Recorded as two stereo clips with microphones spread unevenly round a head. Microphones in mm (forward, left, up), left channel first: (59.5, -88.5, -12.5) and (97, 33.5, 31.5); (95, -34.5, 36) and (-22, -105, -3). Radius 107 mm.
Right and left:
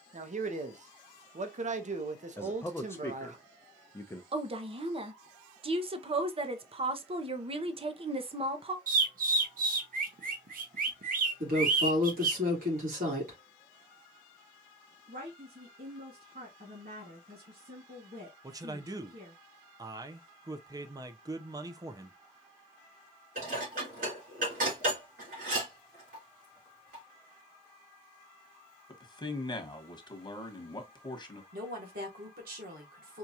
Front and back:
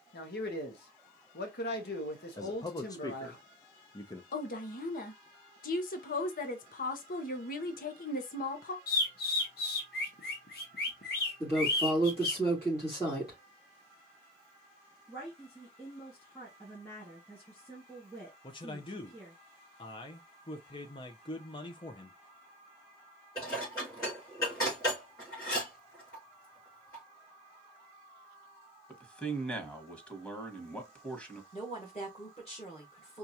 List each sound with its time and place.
0.1 s a man speaking: 45° left, 0.9 m
2.4 s a man speaking: 35° right, 0.6 m
4.3 s a woman speaking: 35° left, 0.7 m
8.9 s a bird: 70° left, 0.9 m
11.4 s a woman speaking: 110° left, 3 m
15.1 s a woman speaking: 115° left, 1.8 m
18.4 s a man speaking: 50° left, 0.5 m
23.4 s dishes clattering: 105° left, 3 m
28.9 s a man speaking: 45° right, 1.3 m
31.5 s a woman speaking: 95° left, 1.4 m